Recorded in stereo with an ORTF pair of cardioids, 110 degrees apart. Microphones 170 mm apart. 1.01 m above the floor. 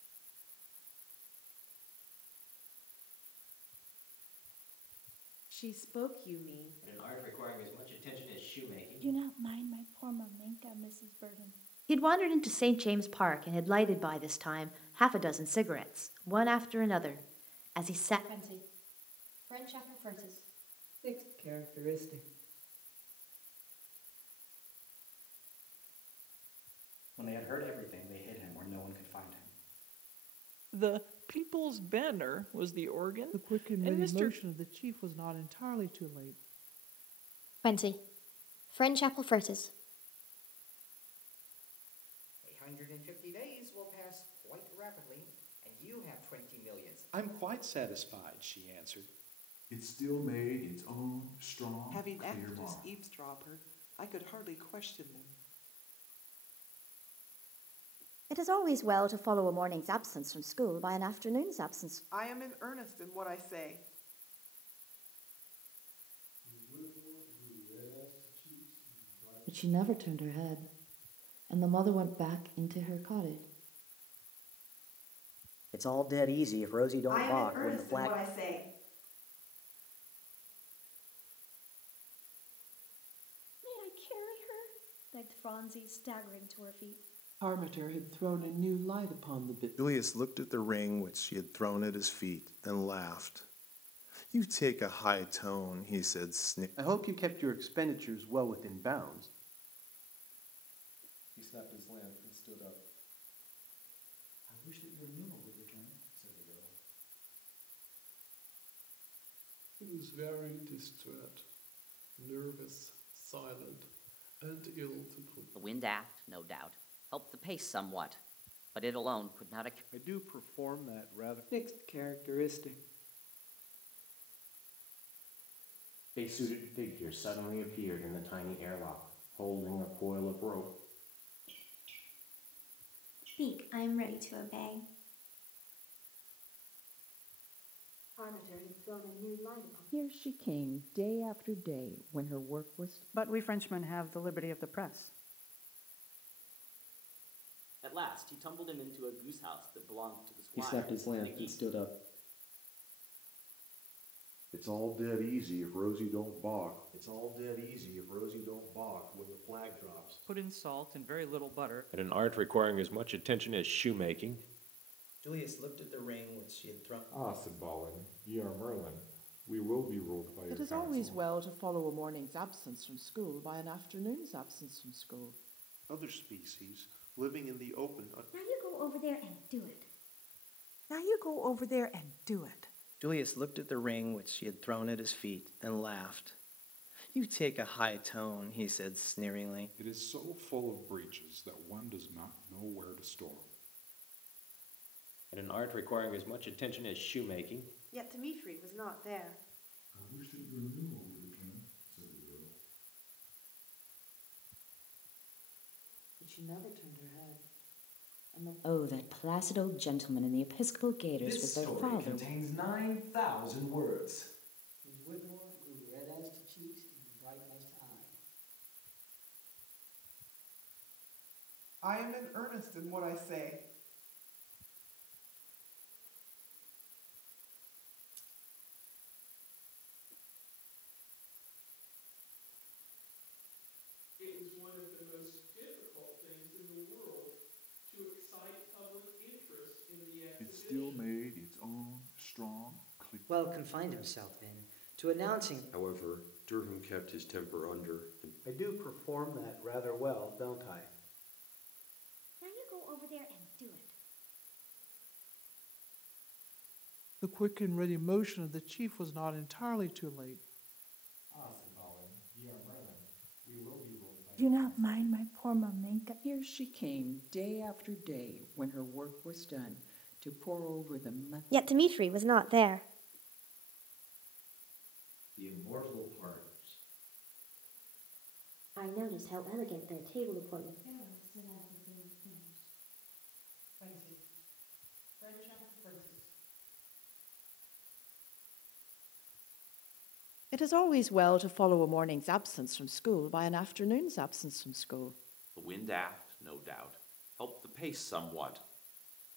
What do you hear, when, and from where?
5.5 s a woman speaking: 55° left, 1.4 m; by 6.7 s 65° left, 2 m
6.8 s a man speaking: 70° left, 10 m
9.0 s a woman speaking: 35° right, 1.6 m
11.9 s a woman speaking: 5° right, 1.2 m
18.3 s a woman speaking: 35° right, 5 m
21.0 s a man speaking: 60° right, 5.5 m
27.2 s a man speaking: 55° left, 7.5 m
30.7 s a woman speaking: 55° right, 0.7 m
33.3 s a woman speaking: 55° right, 0.6 m
37.6 s a woman speaking: 30° left, 0.8 m
42.4 s a man speaking: 55° left, 4 m
47.1 s a man speaking: 50° right, 2 m
49.7 s a man speaking: 70° left, 3 m
51.9 s a woman speaking: 40° left, 2 m
58.3 s a woman speaking: 20° right, 0.9 m
62.1 s a woman speaking: 5° left, 2.5 m
66.4 s a man speaking: 60° left, 10 m
69.5 s a woman speaking: 50° right, 1.3 m
75.7 s a man speaking: 20° left, 1.3 m
77.1 s a woman speaking: 60° left, 9 m
83.6 s a woman speaking: 35° left, 2 m
87.4 s a woman speaking: 35° right, 1.6 m
89.8 s a man speaking: 20° left, 0.7 m
96.8 s a man speaking: 20° right, 1.4 m
101.4 s a man speaking: 30° left, 5 m
104.5 s a man speaking: 55° left, 7 m
109.8 s a woman speaking: 55° right, 3.5 m
115.5 s a man speaking: 5° right, 1.0 m
119.9 s a man speaking: 70° left, 1.1 m
121.5 s a man speaking: 45° left, 2 m
126.2 s a man speaking: 35° left, 3 m
131.5 s a squeak: 45° right, 6 m
133.4 s a woman speaking: 55° left, 2 m
138.2 s a woman speaking: 20° left, 5 m
139.9 s a woman speaking: 5° right, 0.6 m
143.1 s a man speaking: 15° left, 0.8 m
147.8 s a man speaking: 25° right, 3 m
150.6 s a man speaking: 35° left, 1.7 m
154.5 s a man speaking: 10° right, 2 m
156.9 s a man speaking: 65° right, 6 m
160.3 s a man speaking: 60° right, 1.1 m
161.9 s a man speaking: 45° right, 0.8 m
165.2 s a man speaking: 40° left, 4 m
167.1 s a man speaking: 10° left, 2.5 m
170.5 s a woman speaking: 25° right, 1.1 m
175.9 s a man speaking: 45° right, 2 m
178.3 s a woman speaking: 60° left, 2 m
180.9 s a woman speaking: 15° left, 0.8 m
183.0 s a man speaking: 10° left, 0.8 m
189.8 s a man speaking: 45° right, 2 m
195.3 s a man speaking: 40° left, 1.6 m
197.9 s a woman speaking: 5° left, 3.5 m
199.9 s a man speaking: 60° left, 9.5 m
206.2 s a woman speaking: 65° left, 3.5 m
208.6 s a woman speaking: 40° left, 1.5 m
211.2 s a man speaking: 70° left, 7.5 m
214.8 s a man speaking: 55° right, 7 m
221.8 s a woman speaking: 45° right, 5.5 m
228.2 s scissors: 70° right, 6 m
234.2 s a woman speaking: 65° left, 10 m
240.4 s a man speaking: 5° left, 1.3 m
243.3 s a man speaking: 70° right, 2.5 m
245.7 s a man speaking: 65° left, 2.5 m
248.4 s a man speaking: 20° left, 4.5 m
252.4 s a woman speaking: 40° right, 3 m
257.2 s a woman speaking: straight ahead, 0.7 m
261.3 s a man speaking: 55° left, 8 m
264.4 s a woman speaking: 15° right, 1.2 m
266.2 s a woman speaking: 5° right, 1.9 m
271.5 s a woman speaking: 30° right, 0.6 m
275.4 s a man speaking: 70° left, 9 m
278.8 s a woman speaking: 25° right, 2.5 m
280.8 s a woman speaking: 60° left, 8 m
283.8 s a woman speaking: 45° left, 6.5 m
290.5 s a woman speaking: 50° left, 0.5 m
295.6 s a man speaking: straight ahead, 2.5 m